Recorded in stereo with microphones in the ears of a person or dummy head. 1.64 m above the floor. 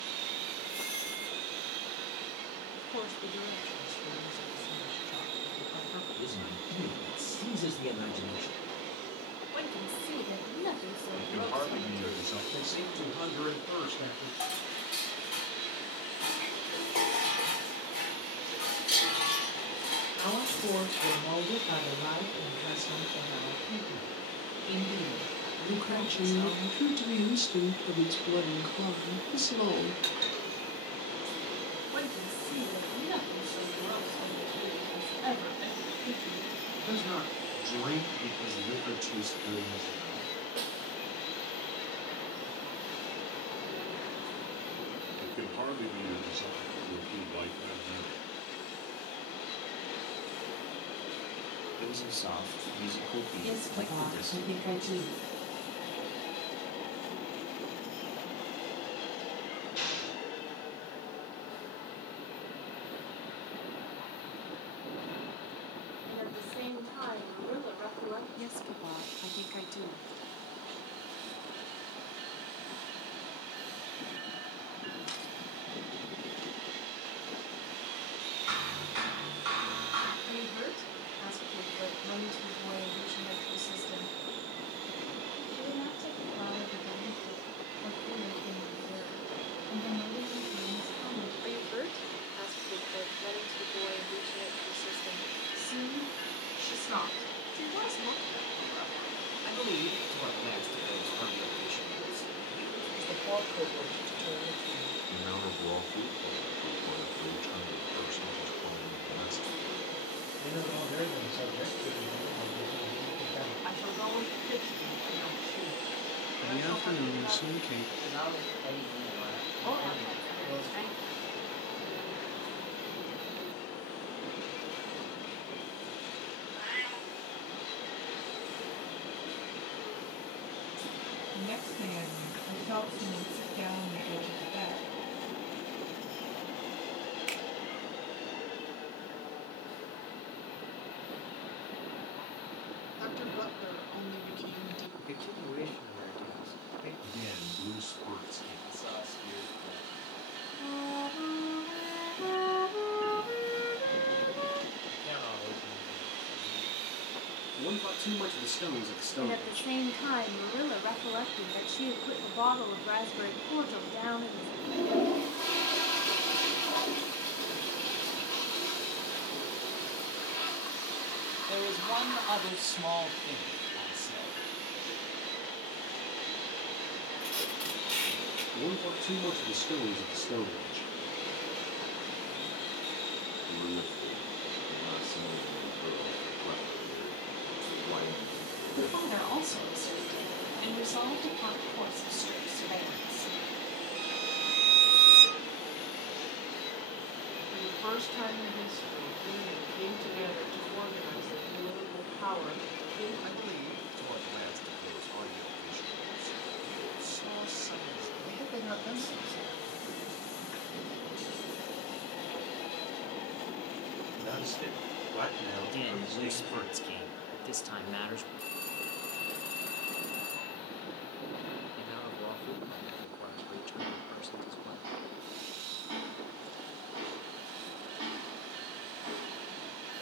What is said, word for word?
Of course, the directions for using so much chocolate are quite is my beauty that seizes the imagination. One can see that nothing so gross. You can hardly hear yourself. They seem to hunger and thirst after. Our sports were molded by the life and customs of our people. Indeed, Lucretius, true to the instinct of its blood and crime, is slow. One can see that nothing so gross and material has ever entered into it. It does not drink because liquor tastes good in his mouth. It can hardly be your desire to repeat like that now. It was a soft, musical beat yes, like the distant music. And at the same time, Marilla recollected. Yes, Papa, I think I do. Soon came. Next thing I knew, I felt someone sit down on the edge of the bed. Doctor Butler only became deep. A continuation of our ideas. Again, blue spurts in sauce here. One thought too much of the stones at the stone. And at the same time, Marilla recollected that she had put the bottle of raspberry cordial down in the... There is one other small thing, I said. One thought too much of the stones at the Stone Age. The father also observed it, and resolved upon a course of strict surveillance. For the first time in history, women came together to organize the political power in, I believe, toward the last of those audio visuals. Small signs. Why have they not done something? Noticed it. Right now. Again, blue spurts came. This time matters.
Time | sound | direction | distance
0.6 | a squeak | 45° left (ahead or behind) | 1.7 m
2.7 | a woman speaking | 50° left (ahead or behind) | 0.7 m
6.2 | a man speaking | 45° left (ahead or behind) | 0.8 m
9.5 | a woman speaking | 45° left (ahead or behind) | 1.1 m
11.2 | a man speaking | 15° left (ahead or behind) | 1.2 m
12.5 | a man speaking | 30° right (ahead or behind) | 2.5 m
14.4 | dishes clattering | 55° left (ahead or behind) | 1.7 m
20.2 | a woman speaking | 40° left (ahead or behind) | 1.5 m
25.7 | a woman speaking | 50° left (ahead or behind) | 0.9 m
30.0 | dishes clattering | 15° right (ahead or behind) | 1.8 m
31.9 | a woman speaking | 25° right (ahead or behind) | 4 m
36.8 | a man speaking | 5° right (ahead or behind) | 2 m
40.6 | a snare drum | 50° right (ahead or behind) | 0.6 m
45.2 | a man speaking | 35° right (ahead or behind) | 0.5 m
51.8 | a man speaking | 45° left (ahead or behind) | 0.8 m
53.4 | a woman speaking | 35° right (ahead or behind) | 1.3 m
59.8 | an explosion | 55° left (ahead or behind) | 3 m
66.1 | a woman speaking | 20° right (ahead or behind) | 4 m
68.4 | a woman speaking | 45° left (ahead or behind) | 0.6 m
75.1 | a camera shutter | 55° left (ahead or behind) | 0.9 m
78.5 | hammering | 30° right (ahead or behind) | 4 m
80.3 | a woman speaking | 10° left (ahead or behind) | 1.9 m
85.5 | a woman speaking | 15° left (ahead or behind) | 1.0 m
91.4 | a woman speaking | 10° left (ahead or behind) | 0.6 m
95.5 | a woman speaking | 35° right (ahead or behind) | 4 m
97.5 | a woman speaking | 60° left (ahead or behind) | 0.7 m
99.4 | a man speaking | 45° left (ahead or behind) | 3.5 m
103.0 | a woman speaking | 10° right (ahead or behind) | 0.7 m
105.1 | a man speaking | 70° left (ahead or behind) | 0.9 m
110.4 | a man speaking | 35° left (ahead or behind) | 1.6 m
113.6 | a woman speaking | 10° right (ahead or behind) | 3 m
116.4 | a man speaking | 70° left (ahead or behind) | 0.7 m
118.0 | a man speaking | 10° right (ahead or behind) | 1.6 m
119.6 | a woman speaking | 10° left (ahead or behind) | 1.5 m
126.5 | a cat meowing | 10° right (ahead or behind) | 3 m
131.3 | a woman speaking | 45° right (ahead or behind) | 4 m
137.3 | a finger snap | 5° right (ahead or behind) | 0.7 m
143.0 | a woman speaking | 65° left (ahead or behind) | 1.0 m
145.0 | a man speaking | 50° left (ahead or behind) | 1.1 m
147.0 | a man speaking | 15° left (ahead or behind) | 1.5 m
148.6 | a man speaking | 45° left (ahead or behind) | 0.9 m
150.6 | a flute | 25° left (ahead or behind) | 0.7 m
154.9 | a man speaking | 35° left (ahead or behind) | 1.5 m
157.6 | a man speaking | 40° left (ahead or behind) | 3 m
159.2 | a woman speaking | 40° left (ahead or behind) | 0.7 m
164.6 | a toilet flushing | 15° left (ahead or behind) | 0.7 m
171.5 | a man speaking | 15° right (ahead or behind) | 0.7 m
177.2 | tape being pulled | 5° left (ahead or behind) | 0.9 m
178.5 | a man speaking | 25° left (ahead or behind) | 3 m
183.5 | a man speaking | 65° left (ahead or behind) | 0.8 m
188.8 | a woman speaking | 20° left (ahead or behind) | 1.5 m
193.9 | a violin | 40° right (ahead or behind) | 0.5 m
197.5 | a woman speaking | 5° right (ahead or behind) | 1.7 m
203.2 | a man speaking | 65° right (ahead or behind) | 0.8 m
208.2 | a man speaking | 5° left (ahead or behind) | 1.8 m
214.2 | a man speaking | 30° right (ahead or behind) | 3.5 m
215.6 | a man speaking | 70° left (ahead or behind) | 0.5 m
218.4 | a phone ringing | 55° left (ahead or behind) | 2.5 m
221.8 | a man speaking | 85° left | 0.6 m
223.8 | ticking | 35° right (ahead or behind) | 3.5 m